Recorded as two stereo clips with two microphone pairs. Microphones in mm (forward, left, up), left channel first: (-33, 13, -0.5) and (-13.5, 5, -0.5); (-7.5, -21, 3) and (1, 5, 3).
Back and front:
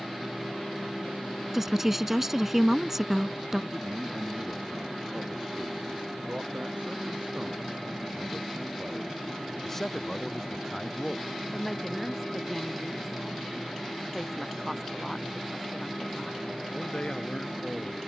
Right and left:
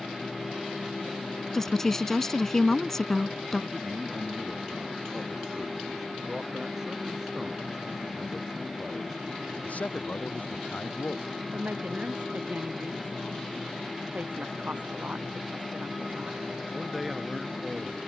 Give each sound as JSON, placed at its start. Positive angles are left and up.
{"t": 1.5, "sound": "a woman speaking", "azimuth_deg": -70}
{"t": 3.7, "sound": "a man speaking", "azimuth_deg": 0}
{"t": 9.6, "sound": "a man speaking", "azimuth_deg": -130}
{"t": 11.5, "sound": "a woman speaking", "azimuth_deg": 70}
{"t": 16.7, "sound": "a man speaking", "azimuth_deg": 155}